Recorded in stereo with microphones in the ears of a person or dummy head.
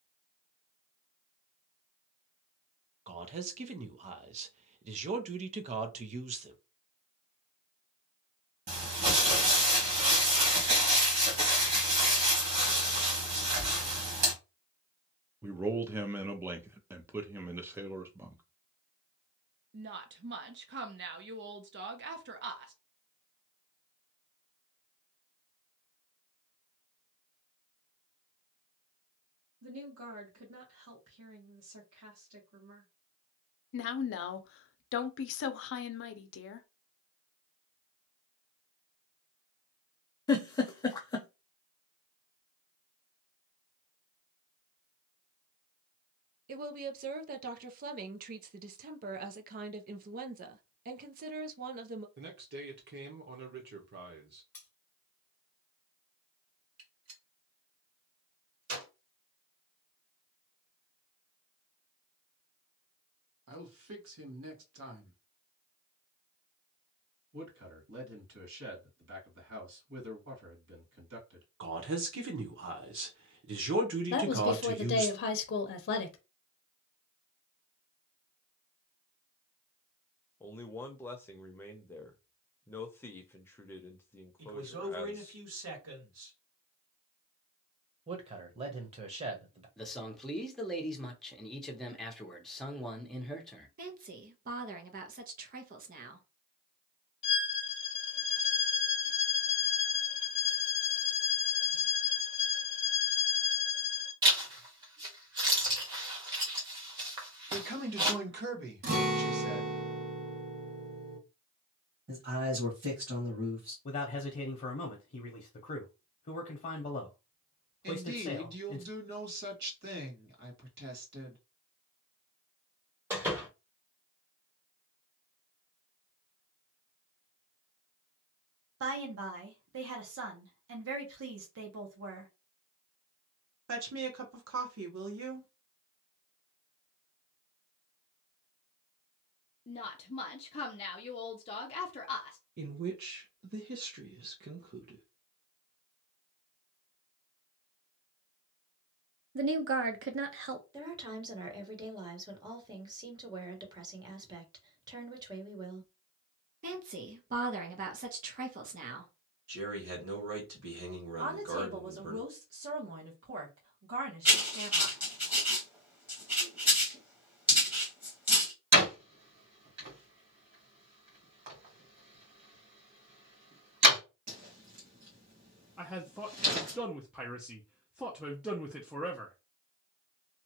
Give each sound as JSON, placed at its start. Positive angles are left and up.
{"t": 3.1, "sound": "a man speaking", "side_deg": -40, "distance_m": 0.6}
{"t": 8.7, "sound": "crumpling", "side_deg": -40, "distance_m": 1.4}
{"t": 15.4, "sound": "a man speaking", "side_deg": -15, "distance_m": 0.6}
{"t": 19.7, "sound": "a woman speaking", "side_deg": -50, "distance_m": 0.6}
{"t": 29.6, "sound": "a woman speaking", "side_deg": -80, "distance_m": 1.2}
{"t": 33.7, "sound": "a woman speaking", "side_deg": 70, "distance_m": 0.6}
{"t": 40.3, "sound": "a giggle", "side_deg": 20, "distance_m": 0.6}
{"t": 46.5, "sound": "a woman speaking", "side_deg": -50, "distance_m": 0.6}
{"t": 52.2, "sound": "a man speaking", "side_deg": -45, "distance_m": 0.9}
{"t": 54.5, "sound": "cutlery clinking", "side_deg": 5, "distance_m": 0.7}
{"t": 56.8, "sound": "a gunshot", "side_deg": -70, "distance_m": 1.8}
{"t": 63.5, "sound": "a man speaking", "side_deg": -75, "distance_m": 1.3}
{"t": 67.3, "sound": "a man speaking", "side_deg": -70, "distance_m": 2.0}
{"t": 71.6, "sound": "a man speaking", "side_deg": -60, "distance_m": 1.0}
{"t": 74.1, "sound": "a woman speaking", "side_deg": 60, "distance_m": 0.6}
{"t": 80.4, "sound": "a man speaking", "side_deg": 15, "distance_m": 0.6}
{"t": 84.4, "sound": "a man speaking", "side_deg": -80, "distance_m": 1.7}
{"t": 88.1, "sound": "a man speaking", "side_deg": -30, "distance_m": 0.8}
{"t": 89.8, "sound": "a man speaking", "side_deg": 0, "distance_m": 0.9}
{"t": 93.8, "sound": "a woman speaking", "side_deg": -45, "distance_m": 0.8}
{"t": 97.2, "sound": "a violin", "side_deg": 35, "distance_m": 0.8}
{"t": 104.2, "sound": "a zipper", "side_deg": -30, "distance_m": 0.9}
{"t": 107.5, "sound": "a man speaking", "side_deg": -60, "distance_m": 1.3}
{"t": 108.8, "sound": "a guitar", "side_deg": -50, "distance_m": 1.3}
{"t": 112.1, "sound": "a man speaking", "side_deg": -50, "distance_m": 1.4}
{"t": 113.8, "sound": "a man speaking", "side_deg": 45, "distance_m": 0.7}
{"t": 117.8, "sound": "a woman speaking", "side_deg": -60, "distance_m": 1.6}
{"t": 123.1, "sound": "a door slam", "side_deg": -15, "distance_m": 1.2}
{"t": 128.8, "sound": "a woman speaking", "side_deg": -75, "distance_m": 0.9}
{"t": 133.7, "sound": "a woman speaking", "side_deg": -80, "distance_m": 1.0}
{"t": 139.7, "sound": "a woman speaking", "side_deg": 35, "distance_m": 0.5}
{"t": 142.6, "sound": "a woman speaking", "side_deg": -50, "distance_m": 0.6}
{"t": 149.3, "sound": "a woman speaking", "side_deg": -60, "distance_m": 0.7}
{"t": 150.7, "sound": "a woman speaking", "side_deg": -25, "distance_m": 1.1}
{"t": 156.6, "sound": "a woman speaking", "side_deg": -40, "distance_m": 0.9}
{"t": 159.5, "sound": "a man speaking", "side_deg": -60, "distance_m": 1.5}
{"t": 161.2, "sound": "a woman speaking", "side_deg": -80, "distance_m": 1.2}
{"t": 164.2, "sound": "writing", "side_deg": -10, "distance_m": 0.7}
{"t": 168.7, "sound": "a door slam", "side_deg": -55, "distance_m": 1.8}
{"t": 174.3, "sound": "a whoosh", "side_deg": -45, "distance_m": 1.3}
{"t": 175.8, "sound": "a man speaking", "side_deg": 0, "distance_m": 0.5}